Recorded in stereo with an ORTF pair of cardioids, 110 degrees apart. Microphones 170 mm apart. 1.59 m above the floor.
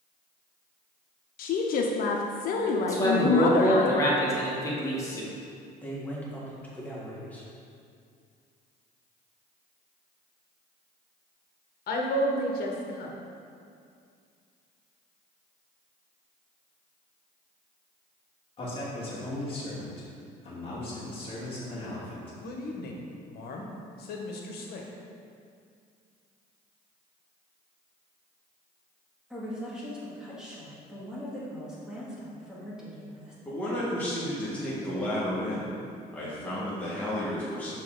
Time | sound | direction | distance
1.4 | a woman speaking | 55° left | 0.6 m
2.9 | a man speaking | 15° left | 1.5 m
5.8 | a man speaking | 10° left | 1.8 m
11.9 | a woman speaking | 65° left | 1.1 m
18.6 | a man speaking | 35° left | 2.5 m
22.4 | a man speaking | 70° left | 1.2 m
29.3 | a woman speaking | 5° right | 2 m
33.5 | a man speaking | 10° left | 1.5 m